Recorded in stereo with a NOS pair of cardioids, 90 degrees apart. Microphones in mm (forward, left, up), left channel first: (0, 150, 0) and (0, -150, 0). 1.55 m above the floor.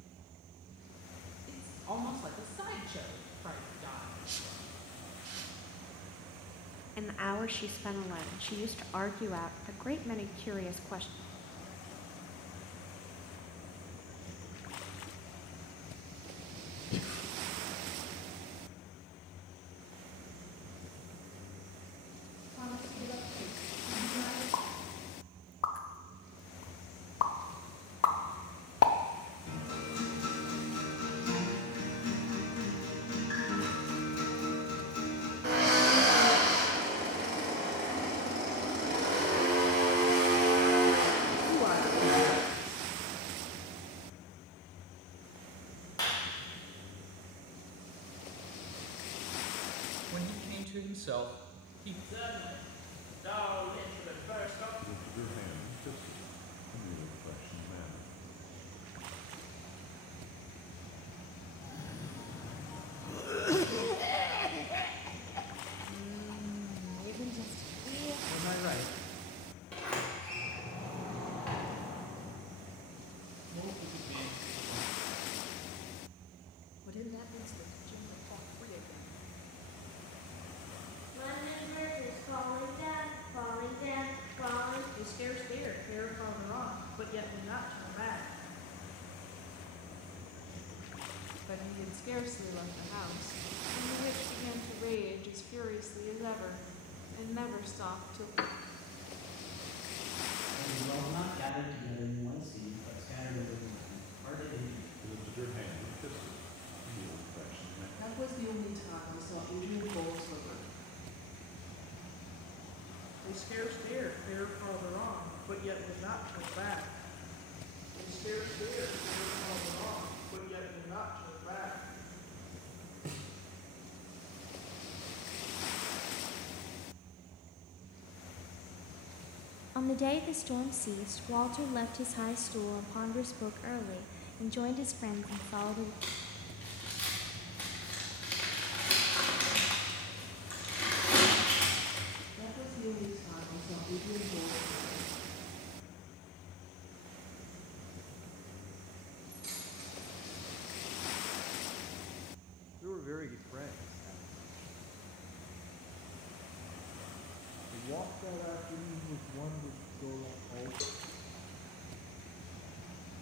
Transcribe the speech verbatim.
It's almost like a sideshow, frightened Dot. In the hours she spent alone, she used to argue out a great many curious questions. To himself, he suddenly dove into the first up. Lifted her hand and kissed it in the old-fashioned manner. mm, you can just feel. Am I right? What does it mean? But in that instant, Jim would walk free again. Falling down, falling down, falling. They scarce dare carry farther on, but yet would not turn back. But he had scarcely left the house, and the witch began to rage as furiously as ever, and never stopped till. And the world not gathered together in one seed, but scattered over the land. Hardly any. Lifted her hand and kissed it in the old-fashioned manner. That was the only time I saw Adrian Bolsover. They scarce dare fare farther on, but yet would not turn back. They scarce dare fare farther on, but yet would not turn back. On the day the storm ceased, Walter left his high stool and ponderous book early, and joined his friends and followed away. We were very good friends. The walk that afternoon was one that go like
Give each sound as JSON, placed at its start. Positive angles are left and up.
{"t": 1.5, "sound": "a woman speaking", "azimuth_deg": -15, "distance_m": 1.6}
{"t": 4.2, "sound": "a whoosh", "azimuth_deg": -50, "distance_m": 0.7}
{"t": 7.0, "sound": "a woman speaking", "azimuth_deg": 5, "distance_m": 0.7}
{"t": 16.9, "sound": "breathing", "azimuth_deg": 45, "distance_m": 0.8}
{"t": 22.6, "sound": "a woman speaking", "azimuth_deg": 10, "distance_m": 3.5}
{"t": 24.5, "sound": "a pop", "azimuth_deg": 45, "distance_m": 0.9}
{"t": 29.5, "sound": "a guitar", "azimuth_deg": 50, "distance_m": 3.5}
{"t": 35.4, "sound": "a drill", "azimuth_deg": -30, "distance_m": 3.0}
{"t": 41.4, "sound": "a woman speaking", "azimuth_deg": 50, "distance_m": 0.8}
{"t": 46.0, "sound": "a clap", "azimuth_deg": 10, "distance_m": 3.0}
{"t": 50.1, "sound": "a man speaking", "azimuth_deg": -40, "distance_m": 1.0}
{"t": 52.0, "sound": "a woman speaking", "azimuth_deg": 35, "distance_m": 4.5}
{"t": 54.8, "sound": "a man speaking", "azimuth_deg": 60, "distance_m": 0.9}
{"t": 61.6, "sound": "a cough", "azimuth_deg": 10, "distance_m": 0.8}
{"t": 68.3, "sound": "a man speaking", "azimuth_deg": 60, "distance_m": 1.1}
{"t": 69.7, "sound": "a sliding door", "azimuth_deg": 5, "distance_m": 3.0}
{"t": 73.5, "sound": "a man speaking", "azimuth_deg": -45, "distance_m": 2.5}
{"t": 76.8, "sound": "a woman speaking", "azimuth_deg": 50, "distance_m": 1.2}
{"t": 81.2, "sound": "singing", "azimuth_deg": 55, "distance_m": 2.5}
{"t": 85.0, "sound": "a woman speaking", "azimuth_deg": 50, "distance_m": 1.9}
{"t": 91.5, "sound": "a woman speaking", "azimuth_deg": 60, "distance_m": 1.2}
{"t": 98.4, "sound": "a piano", "azimuth_deg": 45, "distance_m": 0.7}
{"t": 100.6, "sound": "a man speaking", "azimuth_deg": 60, "distance_m": 4.0}
{"t": 105.0, "sound": "a man speaking", "azimuth_deg": 0, "distance_m": 1.4}
{"t": 108.0, "sound": "a woman speaking", "azimuth_deg": 30, "distance_m": 3.0}
{"t": 113.2, "sound": "a woman speaking", "azimuth_deg": 40, "distance_m": 1.6}
{"t": 118.0, "sound": "a woman speaking", "azimuth_deg": 15, "distance_m": 4.5}
{"t": 123.0, "sound": "a snare drum", "azimuth_deg": -25, "distance_m": 1.1}
{"t": 129.8, "sound": "a woman speaking", "azimuth_deg": 35, "distance_m": 0.5}
{"t": 136.0, "sound": "crumpling", "azimuth_deg": 5, "distance_m": 2.5}
{"t": 142.4, "sound": "a woman speaking", "azimuth_deg": 15, "distance_m": 1.8}
{"t": 149.3, "sound": "keys jangling", "azimuth_deg": -30, "distance_m": 3.0}
{"t": 152.8, "sound": "a man speaking", "azimuth_deg": -5, "distance_m": 0.6}
{"t": 157.7, "sound": "a man speaking", "azimuth_deg": 20, "distance_m": 0.9}
{"t": 160.8, "sound": "a cowbell", "azimuth_deg": 60, "distance_m": 0.8}